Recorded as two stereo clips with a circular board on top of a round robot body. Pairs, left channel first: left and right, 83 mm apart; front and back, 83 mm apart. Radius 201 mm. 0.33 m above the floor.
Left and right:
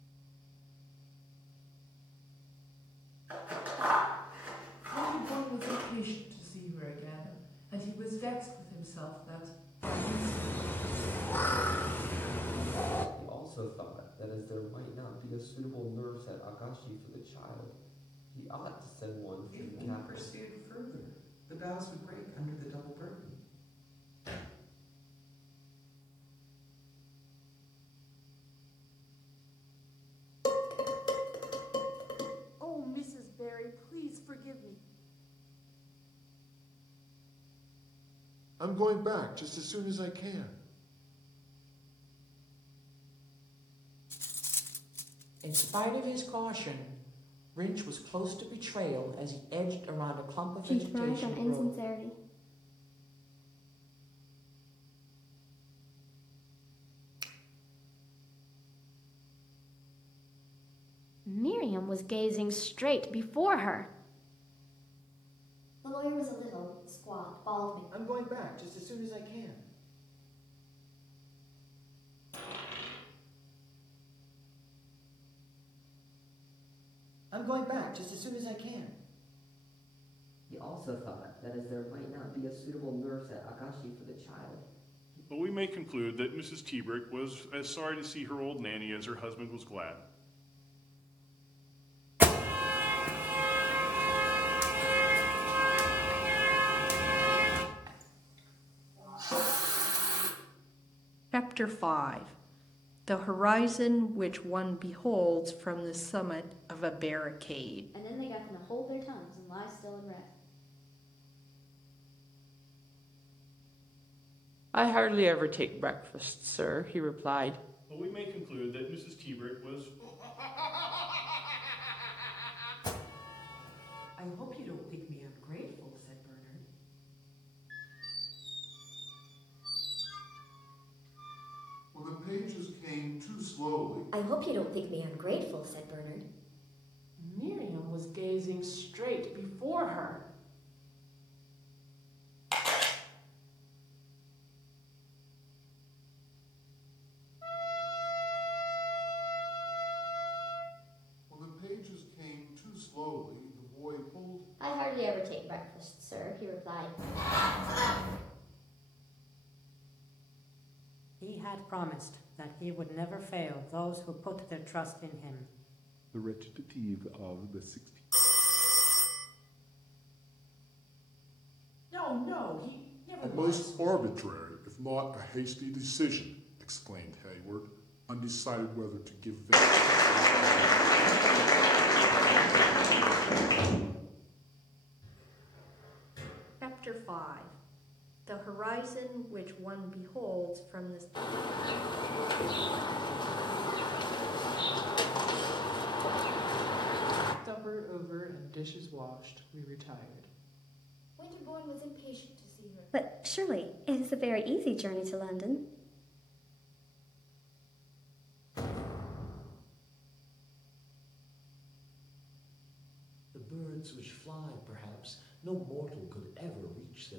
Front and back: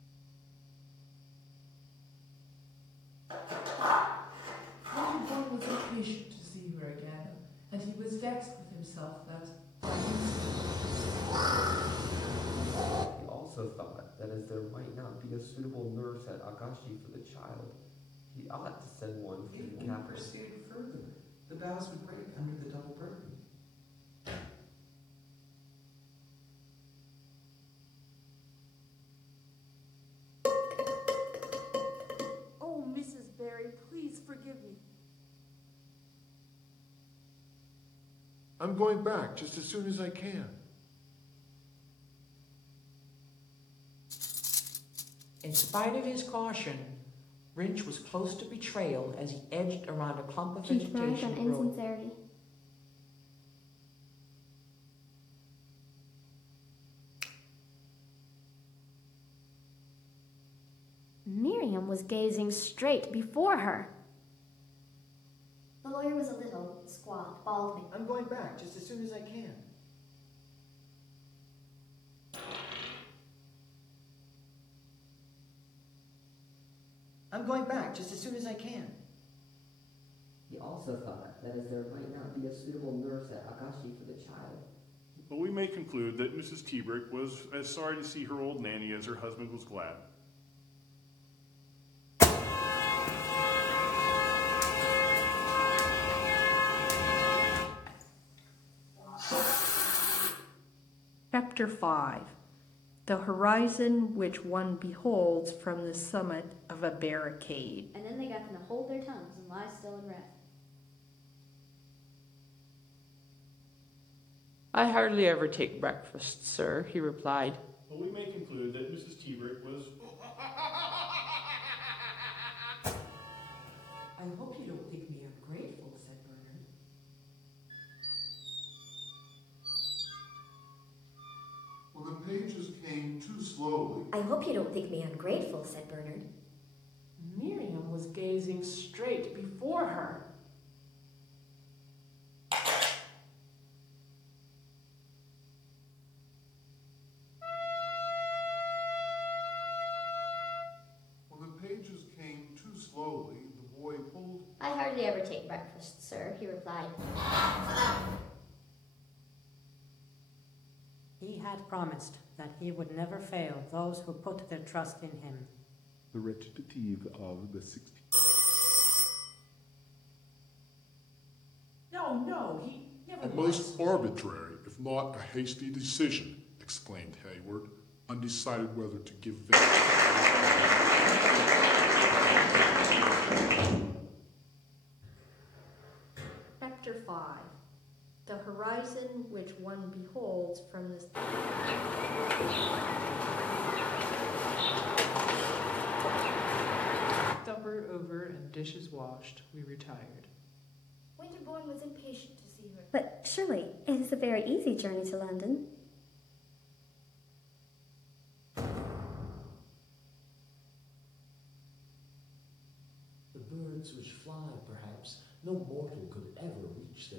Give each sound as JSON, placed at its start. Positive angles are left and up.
{"t": 3.3, "sound": "scissors", "azimuth_deg": -160, "distance_m": 4.0}
{"t": 4.9, "sound": "a woman speaking", "azimuth_deg": 150, "distance_m": 6.0}
{"t": 9.8, "sound": "laughter", "azimuth_deg": 155, "distance_m": 1.6}
{"t": 13.2, "sound": "a man speaking", "azimuth_deg": 70, "distance_m": 3.5}
{"t": 19.5, "sound": "a woman speaking", "azimuth_deg": 140, "distance_m": 6.5}
{"t": 24.3, "sound": "a thud", "azimuth_deg": 145, "distance_m": 4.0}
{"t": 30.4, "sound": "dishes clattering", "azimuth_deg": 110, "distance_m": 1.9}
{"t": 32.6, "sound": "a woman speaking", "azimuth_deg": 130, "distance_m": 1.7}
{"t": 38.6, "sound": "a man speaking", "azimuth_deg": -115, "distance_m": 1.4}
{"t": 44.1, "sound": "cutlery clinking", "azimuth_deg": 35, "distance_m": 0.6}
{"t": 45.4, "sound": "a woman speaking", "azimuth_deg": -70, "distance_m": 2.0}
{"t": 50.6, "sound": "a woman speaking", "azimuth_deg": 60, "distance_m": 1.3}
{"t": 57.2, "sound": "a finger snap", "azimuth_deg": -95, "distance_m": 1.2}
{"t": 61.3, "sound": "a woman speaking", "azimuth_deg": 25, "distance_m": 1.0}
{"t": 65.8, "sound": "a woman speaking", "azimuth_deg": 75, "distance_m": 3.0}
{"t": 67.9, "sound": "a man speaking", "azimuth_deg": -40, "distance_m": 2.5}
{"t": 72.3, "sound": "a dropped coin", "azimuth_deg": 155, "distance_m": 5.0}
{"t": 77.3, "sound": "a man speaking", "azimuth_deg": -100, "distance_m": 2.5}
{"t": 80.5, "sound": "a man speaking", "azimuth_deg": 170, "distance_m": 4.0}
{"t": 85.3, "sound": "a man speaking", "azimuth_deg": -170, "distance_m": 1.2}
{"t": 92.2, "sound": "an alarm", "azimuth_deg": -35, "distance_m": 2.0}
{"t": 97.9, "sound": "a running tap", "azimuth_deg": -50, "distance_m": 2.5}
{"t": 99.3, "sound": "a cupboard door", "azimuth_deg": -175, "distance_m": 2.5}
{"t": 101.3, "sound": "a woman speaking", "azimuth_deg": 0, "distance_m": 1.1}
{"t": 107.9, "sound": "a woman speaking", "azimuth_deg": 120, "distance_m": 1.3}
{"t": 114.7, "sound": "a woman speaking", "azimuth_deg": -135, "distance_m": 0.9}
{"t": 117.9, "sound": "a man speaking", "azimuth_deg": -175, "distance_m": 3.5}
{"t": 120.0, "sound": "laughter", "azimuth_deg": 130, "distance_m": 2.5}
{"t": 122.8, "sound": "an alarm", "azimuth_deg": 125, "distance_m": 2.5}
{"t": 124.2, "sound": "a woman speaking", "azimuth_deg": 165, "distance_m": 4.5}
{"t": 127.7, "sound": "a squeak", "azimuth_deg": 175, "distance_m": 1.0}
{"t": 131.9, "sound": "a man speaking", "azimuth_deg": 140, "distance_m": 6.0}
{"t": 134.1, "sound": "a woman speaking", "azimuth_deg": -120, "distance_m": 2.0}
{"t": 137.2, "sound": "a woman speaking", "azimuth_deg": -125, "distance_m": 3.0}
{"t": 142.5, "sound": "a camera shutter", "azimuth_deg": 175, "distance_m": 3.0}
{"t": 147.4, "sound": "a trumpet", "azimuth_deg": 70, "distance_m": 3.0}
{"t": 151.3, "sound": "a man speaking", "azimuth_deg": 70, "distance_m": 3.0}
{"t": 154.6, "sound": "a woman speaking", "azimuth_deg": -85, "distance_m": 2.0}
{"t": 157.0, "sound": "a bird", "azimuth_deg": 145, "distance_m": 5.0}
{"t": 161.2, "sound": "a man speaking", "azimuth_deg": 45, "distance_m": 1.5}
{"t": 166.1, "sound": "a man speaking", "azimuth_deg": -45, "distance_m": 0.9}
{"t": 168.1, "sound": "a phone ringing", "azimuth_deg": -175, "distance_m": 1.2}
{"t": 171.9, "sound": "a woman speaking", "azimuth_deg": 125, "distance_m": 3.5}
{"t": 173.2, "sound": "a man speaking", "azimuth_deg": -95, "distance_m": 1.4}
{"t": 179.5, "sound": "a clap", "azimuth_deg": 130, "distance_m": 2.5}
{"t": 185.0, "sound": "a cupboard door", "azimuth_deg": 130, "distance_m": 5.5}
{"t": 186.6, "sound": "a woman speaking", "azimuth_deg": -145, "distance_m": 1.8}
{"t": 191.2, "sound": "a bird", "azimuth_deg": 75, "distance_m": 1.1}
{"t": 197.4, "sound": "a woman speaking", "azimuth_deg": -75, "distance_m": 2.0}
{"t": 201.2, "sound": "a woman speaking", "azimuth_deg": 65, "distance_m": 3.0}
{"t": 202.9, "sound": "a woman speaking", "azimuth_deg": -20, "distance_m": 1.2}
{"t": 208.6, "sound": "an explosion", "azimuth_deg": 130, "distance_m": 1.2}
{"t": 213.3, "sound": "a man speaking", "azimuth_deg": 170, "distance_m": 2.5}